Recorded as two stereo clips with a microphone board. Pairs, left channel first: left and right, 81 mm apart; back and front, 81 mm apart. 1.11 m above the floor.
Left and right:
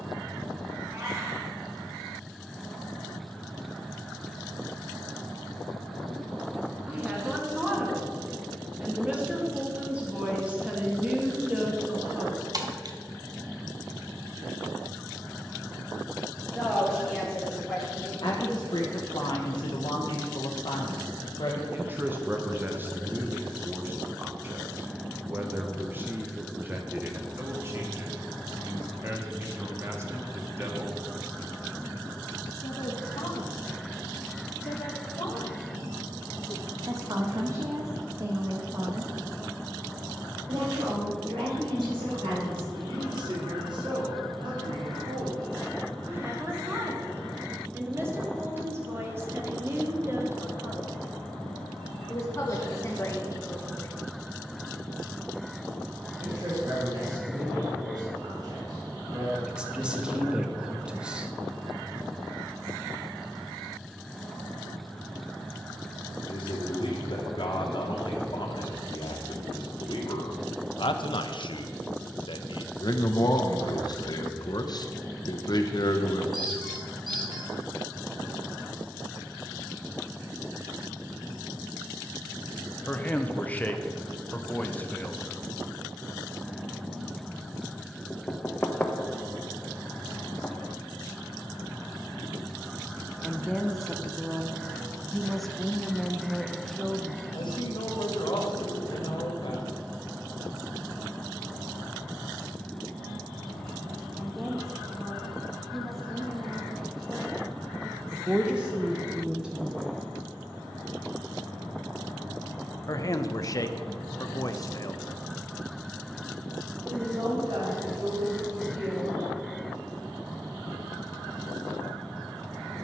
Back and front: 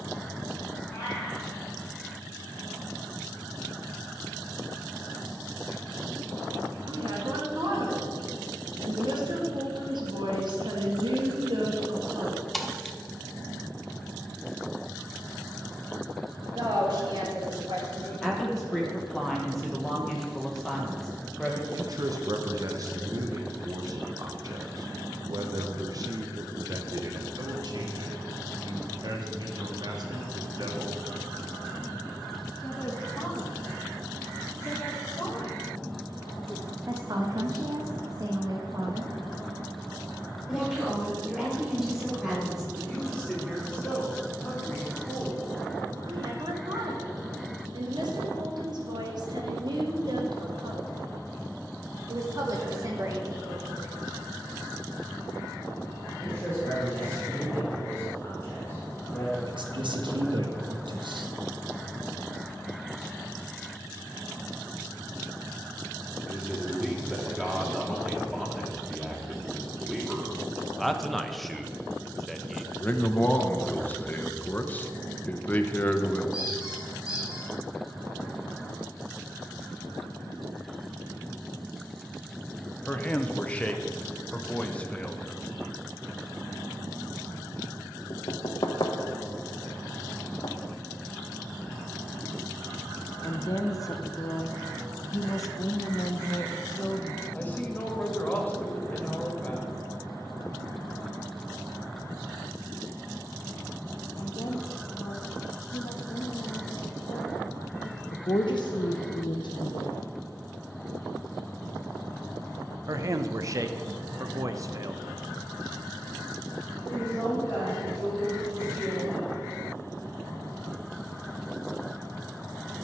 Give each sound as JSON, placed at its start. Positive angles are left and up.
{"t": 0.9, "sound": "a cat meowing", "azimuth_deg": -125, "distance_m": 4.0}
{"t": 6.9, "sound": "a woman speaking", "azimuth_deg": -15, "distance_m": 1.9}
{"t": 12.5, "sound": "breaking glass", "azimuth_deg": -90, "distance_m": 0.9}
{"t": 16.6, "sound": "a woman speaking", "azimuth_deg": 5, "distance_m": 1.6}
{"t": 18.2, "sound": "a woman speaking", "azimuth_deg": 95, "distance_m": 1.0}
{"t": 21.7, "sound": "a man speaking", "azimuth_deg": -30, "distance_m": 0.8}
{"t": 27.4, "sound": "a man speaking", "azimuth_deg": -30, "distance_m": 1.6}
{"t": 32.6, "sound": "a woman speaking", "azimuth_deg": 120, "distance_m": 0.9}
{"t": 36.9, "sound": "a woman speaking", "azimuth_deg": -40, "distance_m": 0.9}
{"t": 40.5, "sound": "a woman speaking", "azimuth_deg": -85, "distance_m": 4.0}
{"t": 42.7, "sound": "a man speaking", "azimuth_deg": -105, "distance_m": 3.5}
{"t": 46.1, "sound": "a woman speaking", "azimuth_deg": -30, "distance_m": 1.8}
{"t": 52.1, "sound": "a woman speaking", "azimuth_deg": 40, "distance_m": 0.9}
{"t": 56.2, "sound": "a man speaking", "azimuth_deg": -120, "distance_m": 2.0}
{"t": 59.5, "sound": "a woman speaking", "azimuth_deg": -10, "distance_m": 1.2}
{"t": 66.3, "sound": "a man speaking", "azimuth_deg": 80, "distance_m": 2.0}
{"t": 70.8, "sound": "a man speaking", "azimuth_deg": 90, "distance_m": 0.7}
{"t": 72.8, "sound": "a man speaking", "azimuth_deg": 115, "distance_m": 0.8}
{"t": 76.3, "sound": "a squeak", "azimuth_deg": -80, "distance_m": 3.0}
{"t": 82.9, "sound": "a man speaking", "azimuth_deg": 130, "distance_m": 0.6}
{"t": 88.1, "sound": "knocking", "azimuth_deg": 160, "distance_m": 0.9}
{"t": 93.2, "sound": "a woman speaking", "azimuth_deg": 175, "distance_m": 0.9}
{"t": 97.3, "sound": "a man speaking", "azimuth_deg": 110, "distance_m": 1.7}
{"t": 104.2, "sound": "a woman speaking", "azimuth_deg": 180, "distance_m": 1.1}
{"t": 108.1, "sound": "a woman speaking", "azimuth_deg": -170, "distance_m": 0.6}
{"t": 112.9, "sound": "a man speaking", "azimuth_deg": 45, "distance_m": 0.5}
{"t": 116.9, "sound": "a woman speaking", "azimuth_deg": -120, "distance_m": 3.5}